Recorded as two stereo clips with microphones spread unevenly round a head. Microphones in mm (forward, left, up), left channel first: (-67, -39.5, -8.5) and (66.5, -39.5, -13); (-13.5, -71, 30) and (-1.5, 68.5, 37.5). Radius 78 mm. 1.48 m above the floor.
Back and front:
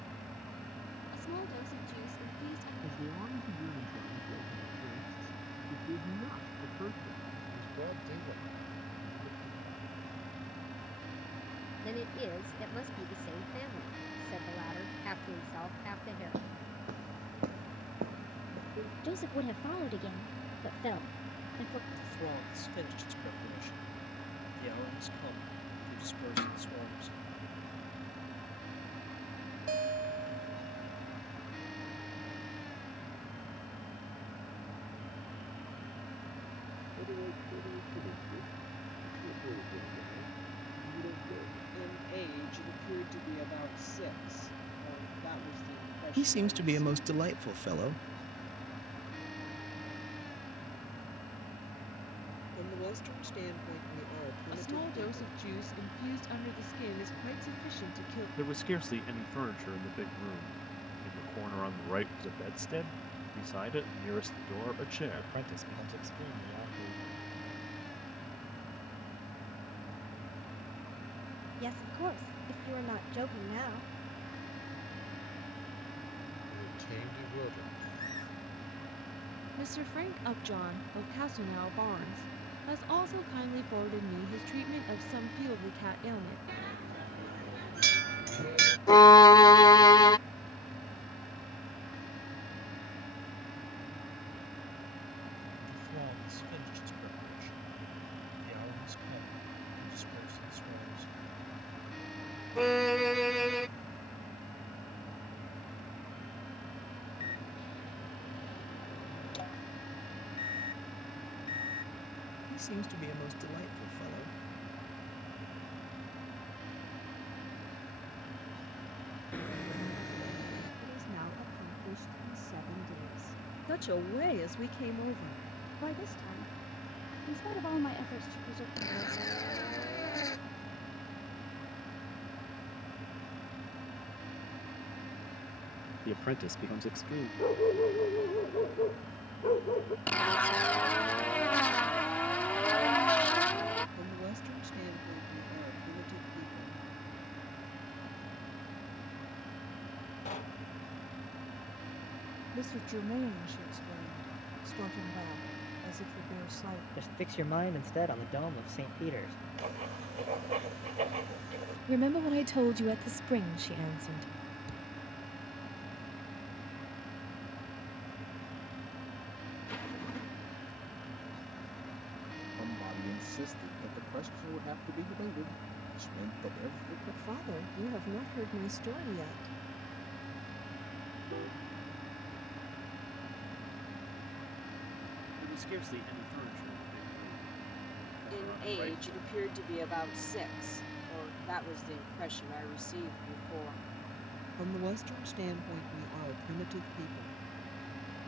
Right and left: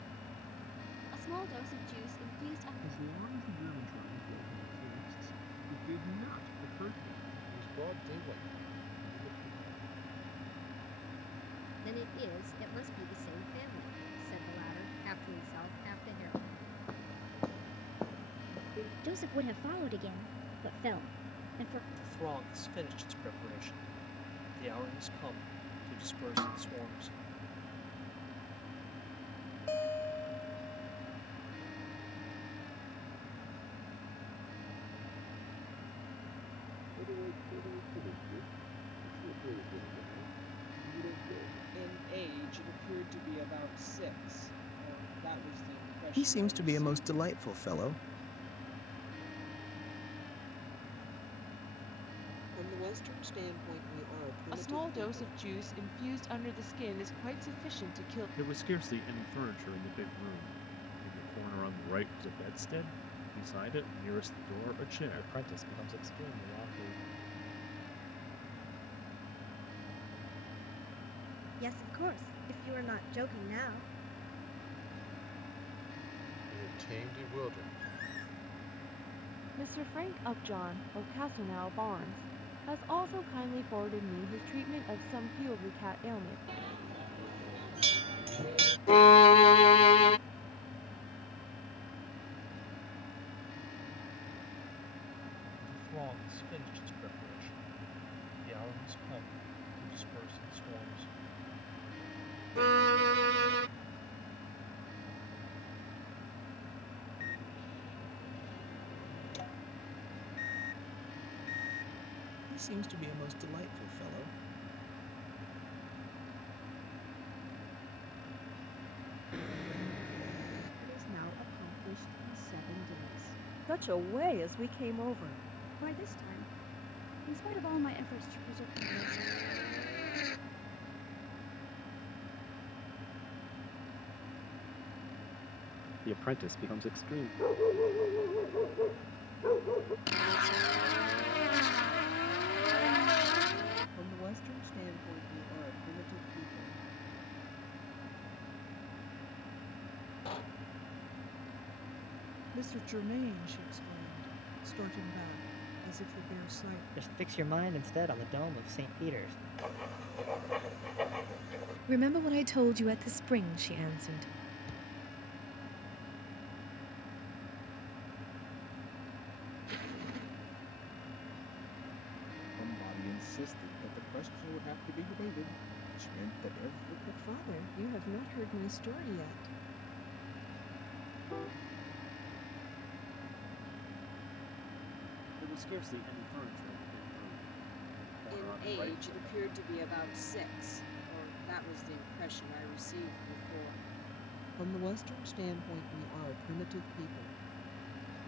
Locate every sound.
1.1 s a woman speaking: 175° left
2.8 s a man speaking: 75° left
7.5 s a man speaking: 35° left
11.8 s a woman speaking: 100° right
16.3 s footsteps: 20° right; by 18.9 s straight ahead
19.0 s a woman speaking: 125° left
21.9 s a man speaking: 170° left
26.4 s a snare drum: 150° left
29.7 s a guitar: 20° right
37.0 s a man speaking: 45° left
41.7 s a woman speaking: 130° left
46.2 s a man speaking: 25° right
52.6 s a woman speaking: 135° left
54.5 s a woman speaking: 175° left
58.4 s a man speaking: 100° right
65.1 s a man speaking: 30° right
71.6 s a woman speaking: 55° left
76.5 s a man speaking: 170° left
77.8 s a bird: 125° right
79.6 s a woman speaking: 5° left
86.5 s a bell: 30° left
88.9 s a violin: 135° right
95.6 s a man speaking: 5° left
102.5 s a violin: 90° left
107.2 s a microwave: 140° right
112.5 s a man speaking: 135° left
119.3 s footsteps: 140° left; by 120.7 s 155° right
120.8 s a woman speaking: 50° left
123.7 s a woman speaking: 160° left
125.8 s a woman speaking: 120° right
128.8 s a zipper: 115° right
136.1 s a man speaking: 175° right
137.4 s a dog barking: 165° right
140.1 s a zipper: 105° right
144.0 s a woman speaking: 20° right
150.2 s knocking: 150° right
152.5 s a woman speaking: 65° left
157.0 s a man speaking: 125° left
159.6 s writing: straight ahead
161.9 s a woman speaking: 55° left
164.7 s a thud: 10° right
169.7 s a zipper: 105° left
172.6 s a man speaking: 50° right
177.1 s a woman speaking: 65° right
181.3 s a piano: 10° right
185.4 s a man speaking: 20° left
188.3 s a woman speaking: 95° right
194.6 s a woman speaking: 35° right